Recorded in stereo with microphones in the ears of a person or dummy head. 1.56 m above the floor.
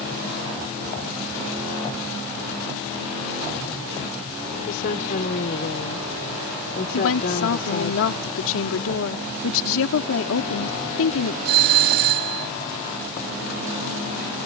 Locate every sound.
4.7 s a woman speaking: 50° left (ahead or behind)
6.9 s a woman speaking: 80° left
11.4 s a doorbell: 55° right (ahead or behind)